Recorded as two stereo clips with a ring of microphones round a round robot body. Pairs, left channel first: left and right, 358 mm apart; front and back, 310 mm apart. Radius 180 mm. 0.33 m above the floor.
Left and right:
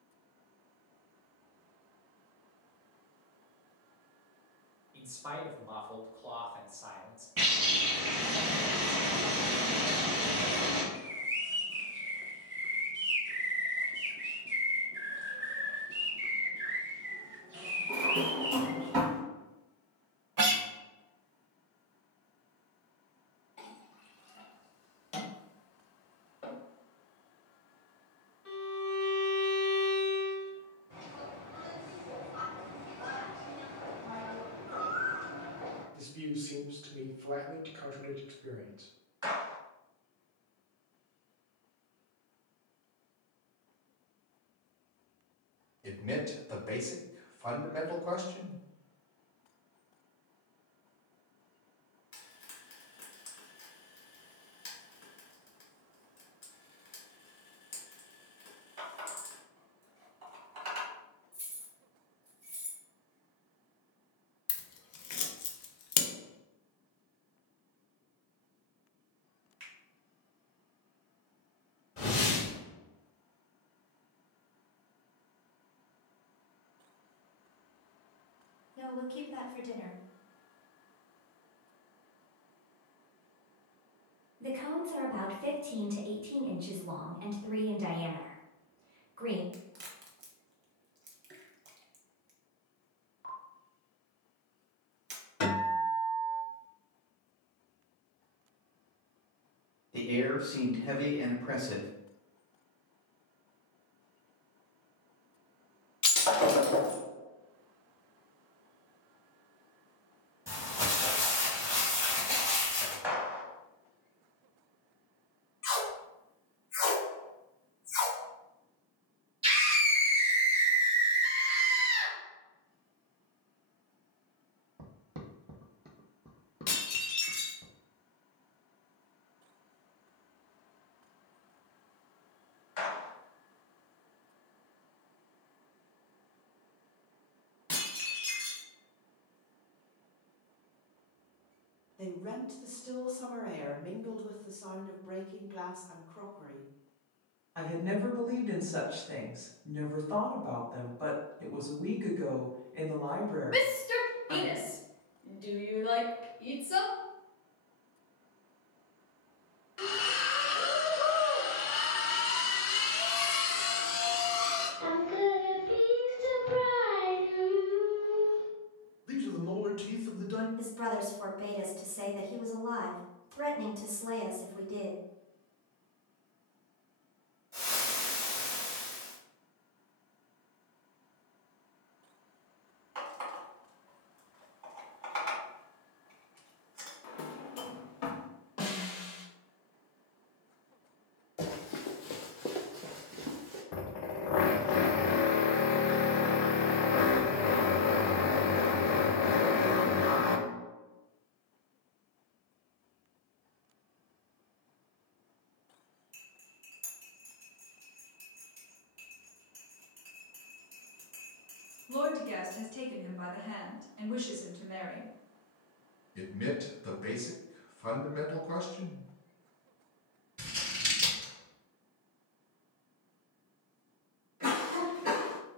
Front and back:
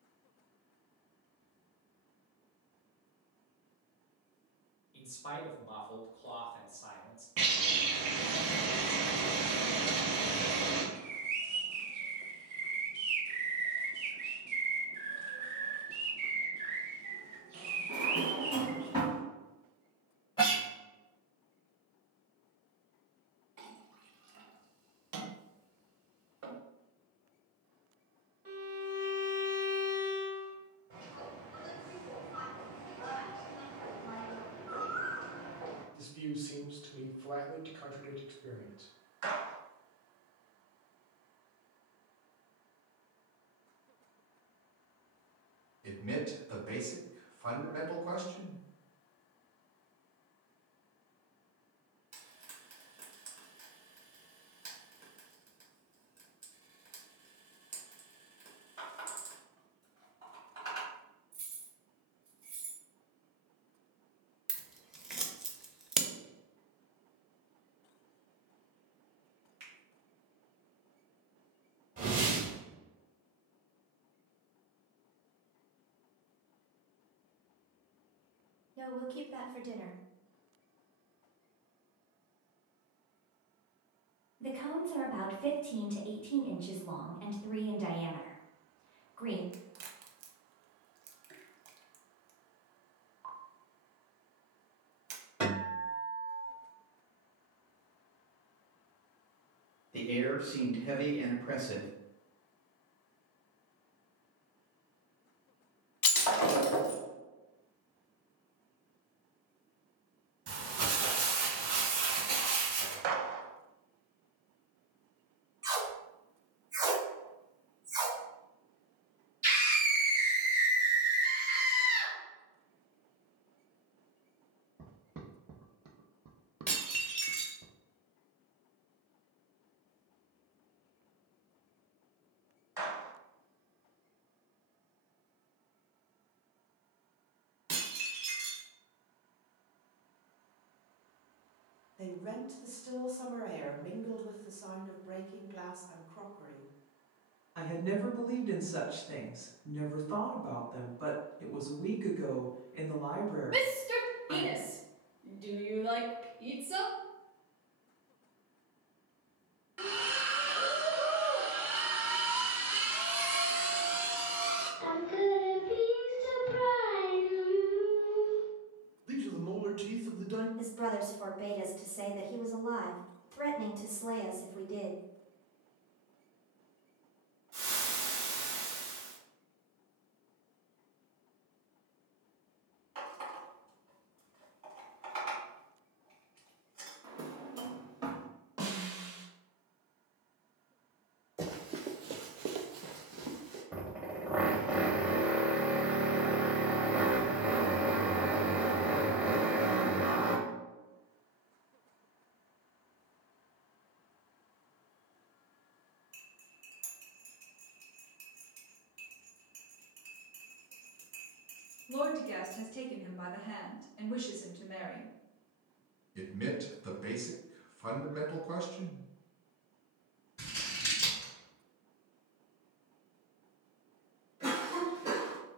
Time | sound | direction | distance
4.9 | a man speaking | 20° right | 0.9 m
7.4 | a bird | 145° right | 0.9 m
10.9 | a bird | 145° right | 0.6 m
17.9 | a drawer | 100° right | 1.5 m
20.4 | a guitar | 75° right | 0.8 m
23.6 | a clink | 160° left | 0.9 m
28.4 | a violin | 125° left | 1.4 m
30.9 | a bird | 150° right | 1.8 m
35.9 | a man speaking | 100° right | 1.7 m
39.2 | a gunshot | 165° right | 1.8 m
45.8 | a man speaking | 160° right | 1.8 m
52.1 | frying | 130° left | 1.7 m
58.8 | a running tap | 100° right | 1.5 m
61.3 | keys jangling | 160° right | 1.1 m
64.5 | scissors | 90° left | 0.6 m
69.6 | a finger snap | 140° right | 1.2 m
72.0 | a whoosh | 145° left | 1.4 m
78.8 | a woman speaking | 110° left | 1.2 m
84.4 | a woman speaking | 80° right | 1.0 m
89.5 | a crack | 155° right | 0.5 m
95.4 | a guitar | 95° left | 1.3 m
99.9 | a man speaking | 25° left | 1.2 m
106.0 | breaking glass | 15° left | 0.7 m
110.5 | crumpling | 170° right | 1.1 m
113.0 | a gunshot | 175° right | 0.6 m
115.6 | tape being pulled | 110° left | 0.8 m
119.4 | a scream | 145° right | 1.3 m
124.8 | footsteps | 110° right | 0.9 m
126.7 | dishes clattering | 85° left | 1.0 m
132.8 | a gunshot | 105° left | 1.7 m
137.7 | dishes clattering | 175° right | 1.4 m
142.0 | a woman speaking | 175° left | 1.4 m
147.6 | a woman speaking | 170° right | 1.9 m
153.5 | a shout | 130° left | 1.2 m
159.8 | a splash | 95° left | 0.7 m
164.8 | singing | 20° right | 0.9 m
169.1 | a man speaking | 125° left | 1.0 m
170.6 | a woman speaking | 75° right | 1.2 m
177.5 | frying | 165° right | 1.8 m
182.9 | a running tap | 110° right | 1.4 m
187.0 | a drawer | 100° left | 0.5 m
188.6 | a snare drum | 115° left | 0.9 m
191.4 | running footsteps | 100° left | 0.9 m
193.7 | a drill | 95° left | 0.5 m
206.1 | cutlery clinking | 160° right | 1.3 m
211.9 | a woman speaking | 75° right | 1.2 m
216.2 | a man speaking | 105° left | 1.7 m
220.4 | scissors | 65° right | 1.1 m
224.4 | a cough | 130° right | 1.2 m